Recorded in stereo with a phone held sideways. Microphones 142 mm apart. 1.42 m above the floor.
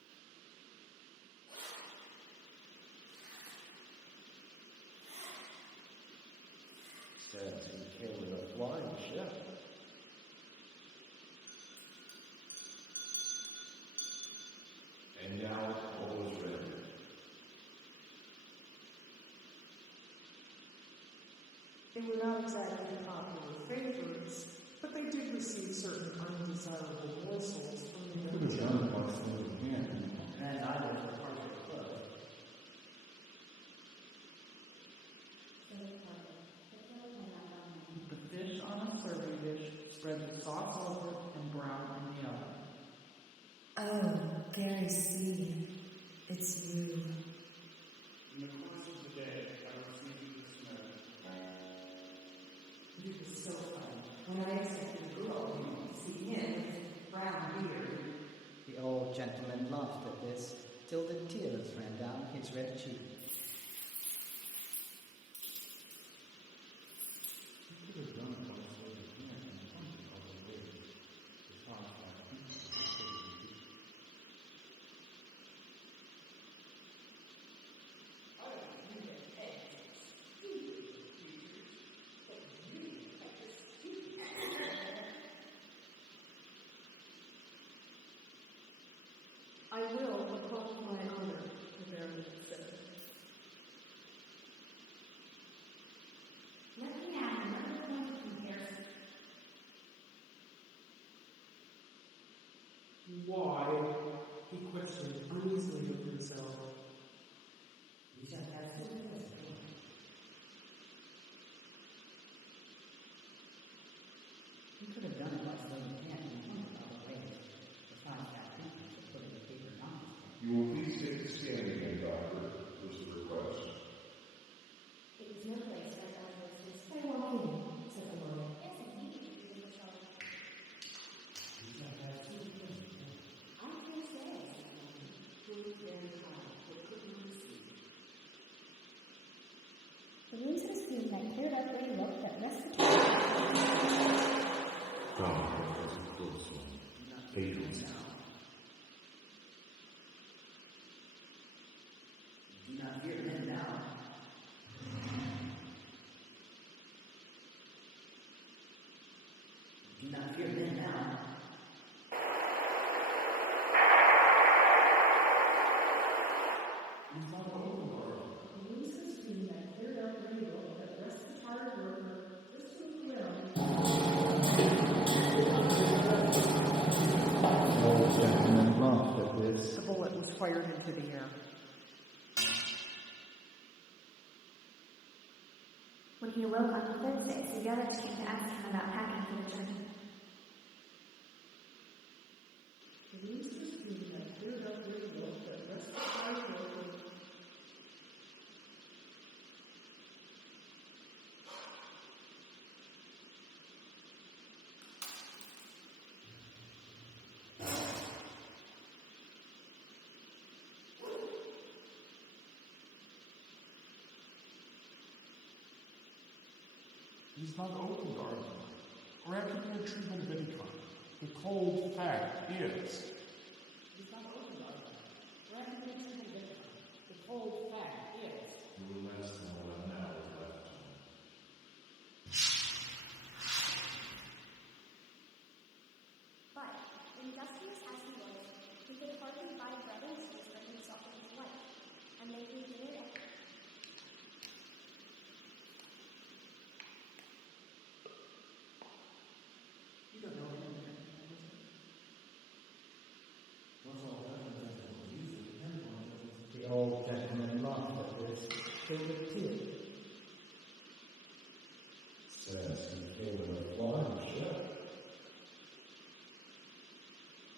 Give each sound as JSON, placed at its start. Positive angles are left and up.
{"t": 1.5, "sound": "keys jangling", "side_deg": 30, "distance_m": 1.7}
{"t": 7.2, "sound": "a man speaking", "side_deg": -5, "distance_m": 0.8}
{"t": 11.5, "sound": "a clink", "side_deg": 15, "distance_m": 0.9}
{"t": 15.2, "sound": "a man speaking", "side_deg": -60, "distance_m": 2.5}
{"t": 21.9, "sound": "a woman speaking", "side_deg": 20, "distance_m": 1.1}
{"t": 28.1, "sound": "a man speaking", "side_deg": -60, "distance_m": 0.7}
{"t": 30.3, "sound": "a man speaking", "side_deg": -15, "distance_m": 1.6}
{"t": 35.6, "sound": "a woman speaking", "side_deg": -75, "distance_m": 1.5}
{"t": 37.9, "sound": "a woman speaking", "side_deg": 10, "distance_m": 0.8}
{"t": 43.8, "sound": "a woman speaking", "side_deg": -20, "distance_m": 0.9}
{"t": 48.3, "sound": "a man speaking", "side_deg": -70, "distance_m": 1.6}
{"t": 51.2, "sound": "a guitar", "side_deg": -85, "distance_m": 2.0}
{"t": 53.0, "sound": "a woman speaking", "side_deg": -50, "distance_m": 1.7}
{"t": 58.7, "sound": "a man speaking", "side_deg": 0, "distance_m": 0.9}
{"t": 63.2, "sound": "keys jangling", "side_deg": -60, "distance_m": 1.8}
{"t": 67.7, "sound": "a man speaking", "side_deg": -60, "distance_m": 0.8}
{"t": 72.5, "sound": "cutlery clinking", "side_deg": -15, "distance_m": 2.5}
{"t": 78.4, "sound": "a woman speaking", "side_deg": 40, "distance_m": 1.5}
{"t": 84.2, "sound": "throat clearing", "side_deg": -15, "distance_m": 3.0}
{"t": 89.7, "sound": "a woman speaking", "side_deg": -10, "distance_m": 1.1}
{"t": 93.0, "sound": "a dropped coin", "side_deg": -60, "distance_m": 2.5}
{"t": 96.8, "sound": "a woman speaking", "side_deg": -60, "distance_m": 2.0}
{"t": 103.1, "sound": "a woman speaking", "side_deg": -55, "distance_m": 1.5}
{"t": 108.1, "sound": "a man speaking", "side_deg": -65, "distance_m": 1.8}
{"t": 114.8, "sound": "a man speaking", "side_deg": -75, "distance_m": 1.1}
{"t": 120.4, "sound": "a man speaking", "side_deg": -80, "distance_m": 1.1}
{"t": 125.2, "sound": "a woman speaking", "side_deg": 40, "distance_m": 1.3}
{"t": 126.9, "sound": "a woman speaking", "side_deg": -30, "distance_m": 1.5}
{"t": 128.6, "sound": "a woman speaking", "side_deg": -35, "distance_m": 1.8}
{"t": 130.2, "sound": "a crack", "side_deg": -5, "distance_m": 2.5}
{"t": 131.6, "sound": "a man speaking", "side_deg": -80, "distance_m": 2.5}
{"t": 133.6, "sound": "a woman speaking", "side_deg": -85, "distance_m": 1.9}
{"t": 140.3, "sound": "a woman speaking", "side_deg": 45, "distance_m": 0.6}
{"t": 142.8, "sound": "crushing", "side_deg": -45, "distance_m": 0.8}
{"t": 145.2, "sound": "a man speaking", "side_deg": -20, "distance_m": 0.6}
{"t": 146.8, "sound": "a man speaking", "side_deg": -25, "distance_m": 1.0}
{"t": 152.5, "sound": "a man speaking", "side_deg": -80, "distance_m": 2.0}
{"t": 154.7, "sound": "a drawer", "side_deg": -20, "distance_m": 3.0}
{"t": 159.8, "sound": "a man speaking", "side_deg": -75, "distance_m": 1.7}
{"t": 162.1, "sound": "an explosion", "side_deg": -85, "distance_m": 0.7}
{"t": 167.1, "sound": "a man speaking", "side_deg": -40, "distance_m": 2.5}
{"t": 168.5, "sound": "a woman speaking", "side_deg": -45, "distance_m": 2.0}
{"t": 173.6, "sound": "hammering", "side_deg": 40, "distance_m": 0.8}
{"t": 177.7, "sound": "a man speaking", "side_deg": 10, "distance_m": 0.6}
{"t": 179.8, "sound": "a woman speaking", "side_deg": 15, "distance_m": 0.5}
{"t": 182.4, "sound": "dishes clattering", "side_deg": 20, "distance_m": 1.3}
{"t": 186.2, "sound": "a woman speaking", "side_deg": -10, "distance_m": 1.1}
{"t": 193.1, "sound": "a woman speaking", "side_deg": -85, "distance_m": 1.3}
{"t": 195.9, "sound": "breathing", "side_deg": -40, "distance_m": 3.0}
{"t": 201.4, "sound": "breathing", "side_deg": -45, "distance_m": 2.0}
{"t": 204.8, "sound": "crushing", "side_deg": -15, "distance_m": 1.2}
{"t": 206.2, "sound": "a pop", "side_deg": -75, "distance_m": 3.0}
{"t": 211.0, "sound": "a whoosh", "side_deg": -65, "distance_m": 1.7}
{"t": 217.4, "sound": "a man speaking", "side_deg": 0, "distance_m": 0.8}
{"t": 223.9, "sound": "a man speaking", "side_deg": -40, "distance_m": 1.1}
{"t": 228.8, "sound": "a man speaking", "side_deg": -35, "distance_m": 2.0}
{"t": 232.3, "sound": "a whoosh", "side_deg": -25, "distance_m": 1.8}
{"t": 236.6, "sound": "a woman speaking", "side_deg": 20, "distance_m": 0.9}
{"t": 243.2, "sound": "a crack", "side_deg": -75, "distance_m": 0.5}
{"t": 250.1, "sound": "a man speaking", "side_deg": 20, "distance_m": 1.3}
{"t": 253.8, "sound": "a man speaking", "side_deg": -40, "distance_m": 1.5}
{"t": 256.5, "sound": "a man speaking", "side_deg": -25, "distance_m": 0.9}
{"t": 258.5, "sound": "a dropped coin", "side_deg": -30, "distance_m": 1.6}
{"t": 262.3, "sound": "a man speaking", "side_deg": -55, "distance_m": 2.5}